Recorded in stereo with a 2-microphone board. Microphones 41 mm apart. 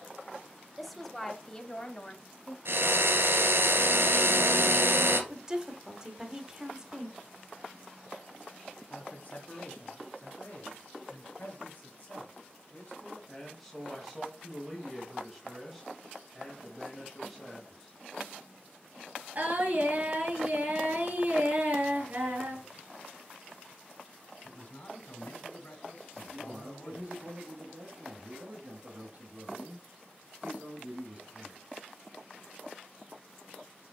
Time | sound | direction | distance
0.8 | a woman speaking | centre (ahead or behind) | 1.0 m
2.6 | a drill | 80° right | 2.0 m
5.3 | a woman speaking | 20° right (ahead or behind) | 1.1 m
8.9 | a man speaking | 40° left (ahead or behind) | 1.2 m
13.3 | a man speaking | centre (ahead or behind) | 1.4 m
19.4 | singing | 45° right (ahead or behind) | 3.5 m
24.4 | a man speaking | 55° left (ahead or behind) | 2.5 m
26.3 | a man speaking | 40° right (ahead or behind) | 1.5 m